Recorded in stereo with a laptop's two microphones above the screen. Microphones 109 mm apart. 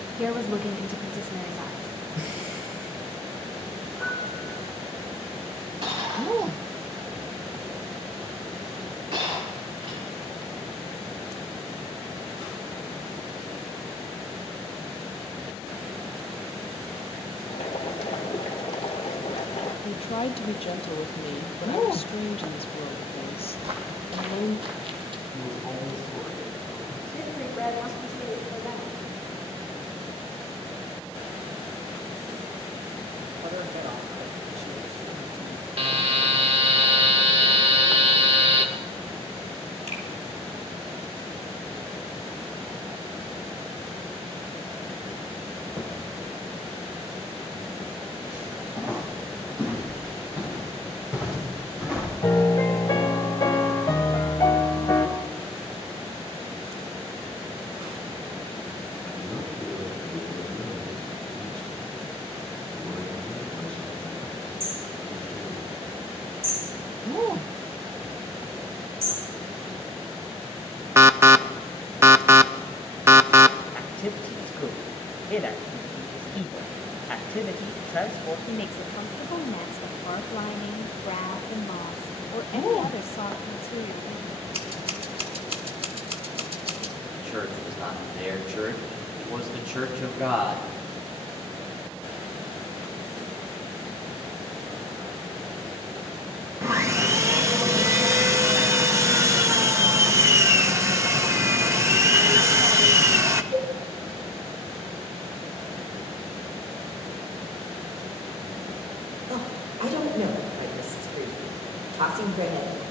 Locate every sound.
0.2 s a woman speaking: 10° right (ahead or behind), 0.7 m; by 1.9 s 15° right (ahead or behind), 1.5 m
2.1 s breathing: 25° right (ahead or behind), 9.5 m
4.0 s a piano: 5° right (ahead or behind), 8 m
5.8 s breaking glass: 65° right (ahead or behind), 9.5 m
17.5 s boiling: 75° left (ahead or behind), 1.6 m
19.8 s a woman speaking: 60° left (ahead or behind), 0.7 m
23.6 s footsteps: 65° right (ahead or behind), 2 m; by 25.2 s 45° right (ahead or behind), 1.5 m
25.3 s a man speaking: 5° left (ahead or behind), 8 m
27.1 s a woman speaking: 5° right (ahead or behind), 8.5 m
33.4 s a man speaking: 80° right, 1.9 m
35.8 s a buzzer: 60° right (ahead or behind), 1.5 m
39.9 s a finger snap: 80° right, 2.5 m
45.6 s footsteps: 45° right (ahead or behind), 6.5 m; by 52.1 s 25° right (ahead or behind), 9.5 m
52.2 s a piano: 35° left (ahead or behind), 1.3 m
59.0 s a man speaking: 5° left (ahead or behind), 9 m
64.6 s hammering: 85° right, 9 m
71.0 s an alarm: 25° right (ahead or behind), 0.5 m
73.8 s a man speaking: 10° left (ahead or behind), 1.1 m
78.5 s a woman speaking: 65° left (ahead or behind), 0.7 m
84.5 s scissors: 60° right (ahead or behind), 1.3 m
87.1 s a man speaking: 10° right (ahead or behind), 2.0 m
96.6 s sawing: 25° right (ahead or behind), 0.7 m
103.5 s a cowbell: 70° right (ahead or behind), 3.5 m
109.3 s a woman speaking: 75° right (ahead or behind), 3.5 m